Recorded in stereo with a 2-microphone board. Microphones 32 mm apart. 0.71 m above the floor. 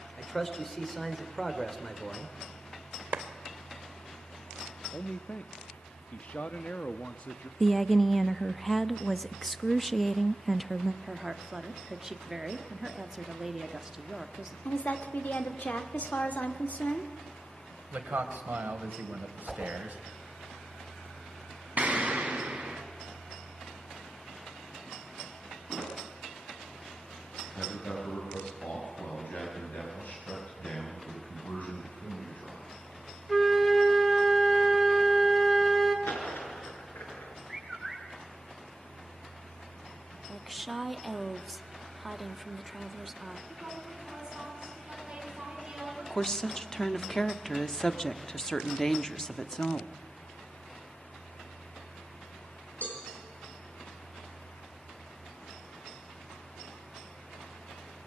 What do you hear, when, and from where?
0.2 s a man speaking: 10° left (ahead or behind), 3 m
3.1 s a clap: 50° right (ahead or behind), 2.0 m
4.9 s a man speaking: 50° left (ahead or behind), 0.8 m
7.6 s a woman speaking: 5° left (ahead or behind), 0.6 m
11.0 s a woman speaking: 20° right (ahead or behind), 1.3 m
14.7 s a woman speaking: 55° left (ahead or behind), 2 m
17.9 s a man speaking: 70° right (ahead or behind), 3 m
19.5 s a whoosh: 25° right (ahead or behind), 3.5 m
21.8 s an explosion: 55° right (ahead or behind), 3.5 m
25.7 s a thud: centre (ahead or behind), 3.5 m
27.5 s a man speaking: 70° left (ahead or behind), 5.5 m
33.3 s a flute: centre (ahead or behind), 3 m
36.1 s a dropped coin: 75° left (ahead or behind), 6 m
37.5 s a bird: 5° right (ahead or behind), 4 m
40.3 s a woman speaking: 10° right (ahead or behind), 1.0 m
43.5 s a woman speaking: 30° right (ahead or behind), 8 m
46.1 s a woman speaking: 25° left (ahead or behind), 1.3 m
52.8 s a cowbell: 70° left (ahead or behind), 6 m